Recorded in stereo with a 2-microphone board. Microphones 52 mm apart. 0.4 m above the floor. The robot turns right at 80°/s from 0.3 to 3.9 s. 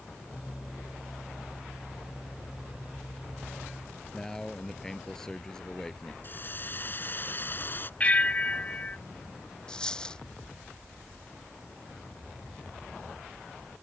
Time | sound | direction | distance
4.1 | a man speaking | 10° left (ahead or behind) | ?
6.2 | a hiss | 40° left (ahead or behind) | ?
8.0 | a bell | 30° left (ahead or behind) | ?
9.7 | a dropped coin | 15° left (ahead or behind) | ?